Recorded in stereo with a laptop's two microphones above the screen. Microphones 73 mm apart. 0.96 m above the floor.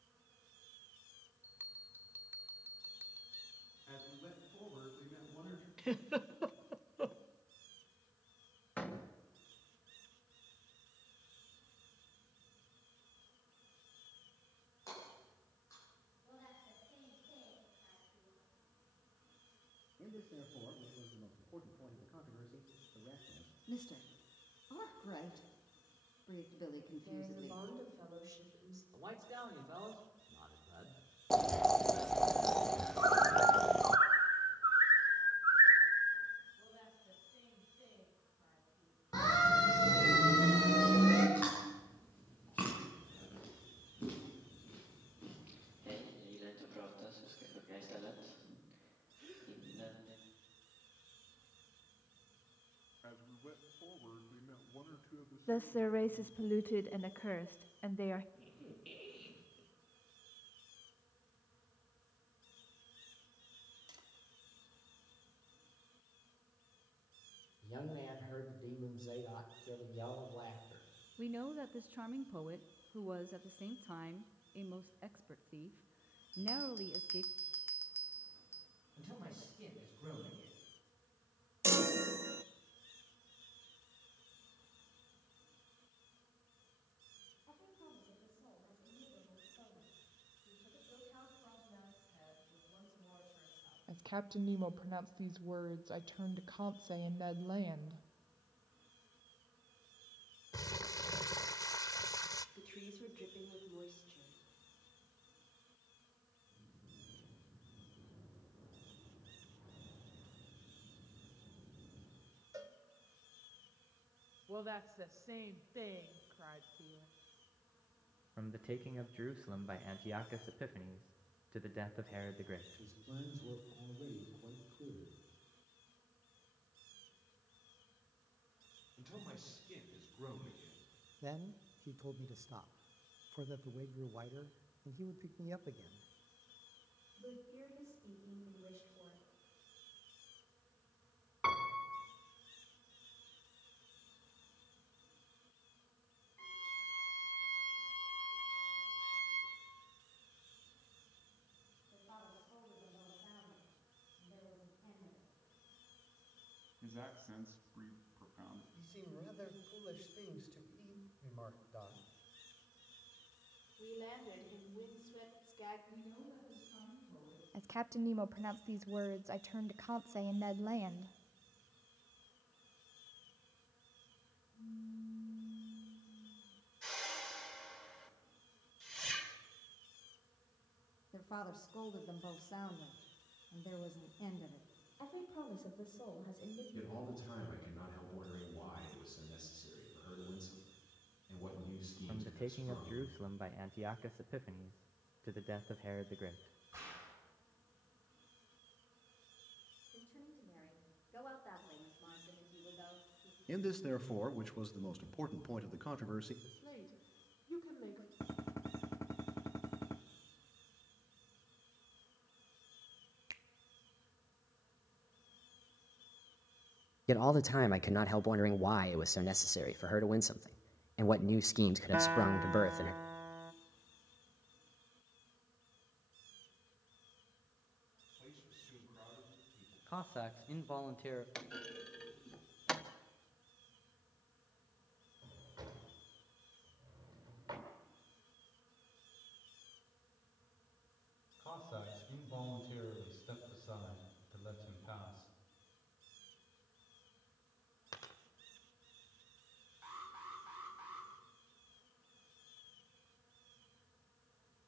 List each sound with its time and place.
1.4 s a bell: 25° right (ahead or behind), 1.7 m
3.9 s a man speaking: 25° left (ahead or behind), 9.5 m
5.8 s a giggle: 10° right (ahead or behind), 0.7 m
8.8 s a door slam: 20° left (ahead or behind), 3.5 m
14.9 s hammering: 40° left (ahead or behind), 8.5 m
16.2 s a woman speaking: 30° left (ahead or behind), 9 m
20.0 s a man speaking: 15° left (ahead or behind), 2.0 m
23.7 s a woman speaking: 70° left (ahead or behind), 2.0 m
27.0 s a woman speaking: 50° right (ahead or behind), 3.5 m
28.9 s a man speaking: 50° right (ahead or behind), 3 m
31.3 s boiling: 5° left (ahead or behind), 0.7 m
33.0 s a bird: 55° right (ahead or behind), 2.5 m
36.6 s a woman speaking: 40° left (ahead or behind), 9.5 m
39.1 s a siren: 55° left (ahead or behind), 5.5 m; by 41.2 s 45° left (ahead or behind), 6 m
41.4 s chewing: 25° left (ahead or behind), 4.5 m
45.2 s singing: 20° right (ahead or behind), 6.5 m
49.1 s a gasp: centre (ahead or behind), 4.5 m
53.0 s a man speaking: 45° left (ahead or behind), 3 m
55.5 s a woman speaking: 25° left (ahead or behind), 0.8 m
58.4 s a squeak: centre (ahead or behind), 3 m
63.9 s tapping: 65° right (ahead or behind), 1.8 m
67.6 s a man speaking: 80° left, 4 m
71.2 s a woman speaking: 20° right (ahead or behind), 0.7 m
76.3 s a bell: 35° left (ahead or behind), 1.4 m
79.0 s a man speaking: 15° right (ahead or behind), 5 m
81.6 s a chime: 35° right (ahead or behind), 0.6 m
87.5 s a woman speaking: 85° left, 7 m
90.9 s a woman speaking: 35° left (ahead or behind), 8 m
93.9 s a woman speaking: 75° right (ahead or behind), 0.7 m
100.5 s crumpling: 50° left (ahead or behind), 0.6 m
102.5 s a woman speaking: 15° left (ahead or behind), 2.5 m
106.5 s snoring: 25° left (ahead or behind), 6.5 m
112.5 s a cowbell: 45° right (ahead or behind), 1.5 m
114.5 s a woman speaking: 40° right (ahead or behind), 1.0 m
118.4 s a man speaking: 15° right (ahead or behind), 0.9 m
122.8 s a man speaking: 40° right (ahead or behind), 2.5 m
129.0 s a man speaking: 5° right (ahead or behind), 3 m
131.2 s a man speaking: 40° right (ahead or behind), 0.8 m
137.2 s a woman speaking: 35° right (ahead or behind), 6 m
141.4 s a piano: 10° right (ahead or behind), 3 m
146.4 s a violin: 30° left (ahead or behind), 4.5 m
151.9 s a woman speaking: 80° left, 8.5 m
156.8 s a man speaking: 25° right (ahead or behind), 2 m
158.7 s a man speaking: 10° left (ahead or behind), 4 m
163.8 s a woman speaking: 75° left (ahead or behind), 4.5 m
165.9 s a woman speaking: 65° left (ahead or behind), 9.5 m
167.5 s a woman speaking: 40° right (ahead or behind), 0.6 m
174.5 s a pop: 50° left (ahead or behind), 1.8 m
176.8 s a whoosh: 10° left (ahead or behind), 3.5 m
181.1 s a woman speaking: 70° left (ahead or behind), 1.3 m
185.0 s a woman speaking: 80° left, 3.5 m
186.7 s a man speaking: 85° left, 6.5 m
192.1 s a man speaking: 30° right (ahead or behind), 0.6 m
196.7 s a gunshot: 35° right (ahead or behind), 7 m
199.9 s a woman speaking: 25° left (ahead or behind), 3 m
203.5 s a man speaking: 5° left (ahead or behind), 1.6 m
206.4 s a woman speaking: 65° left (ahead or behind), 3.5 m
208.2 s a gunshot: 40° left (ahead or behind), 0.7 m
213.3 s a finger snap: 55° right (ahead or behind), 0.6 m
217.1 s a man speaking: 45° left (ahead or behind), 0.5 m
221.9 s a guitar: 25° right (ahead or behind), 0.5 m
228.2 s a man speaking: 5° right (ahead or behind), 6 m
229.9 s a man speaking: 20° left (ahead or behind), 0.9 m
231.3 s a clunk: 10° left (ahead or behind), 1.3 m
235.2 s a drawer: 60° right (ahead or behind), 2.5 m
241.4 s a man speaking: 80° left, 6.5 m
247.9 s a dropped coin: 50° left (ahead or behind), 1.1 m
249.8 s an alarm: 20° right (ahead or behind), 3.5 m